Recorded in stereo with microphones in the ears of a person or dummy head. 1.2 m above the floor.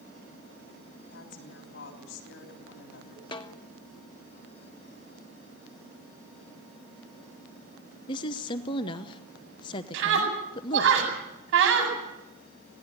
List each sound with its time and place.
1.1 s a woman speaking: 65° left (ahead or behind), 3 m
3.3 s a snare drum: 20° left (ahead or behind), 1.0 m
8.1 s a woman speaking: 25° left (ahead or behind), 0.7 m
9.9 s a scream: 75° right (ahead or behind), 8 m